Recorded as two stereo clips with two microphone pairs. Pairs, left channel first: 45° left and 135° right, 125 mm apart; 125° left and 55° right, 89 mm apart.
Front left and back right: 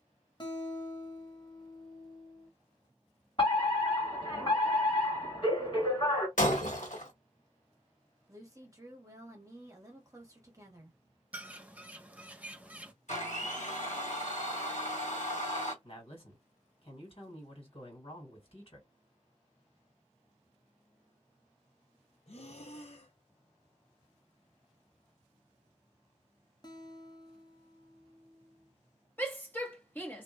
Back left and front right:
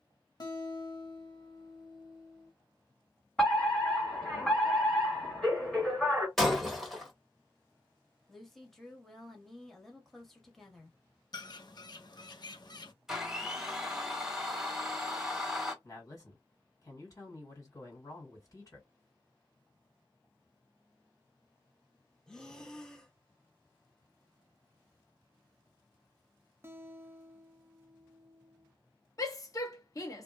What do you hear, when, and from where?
0.4 s a guitar: 95° left, 0.8 m
3.4 s a fire alarm: 45° left, 1.9 m
6.4 s breaking glass: 40° left, 1.3 m
8.3 s a woman speaking: 145° right, 1.1 m
11.3 s a bird: 145° left, 0.6 m
13.1 s a blender: 30° left, 1.5 m
15.8 s a woman speaking: 80° left, 1.8 m
22.3 s breathing: 45° left, 0.7 m
26.6 s a guitar: straight ahead, 0.5 m
29.2 s a shout: 110° left, 0.9 m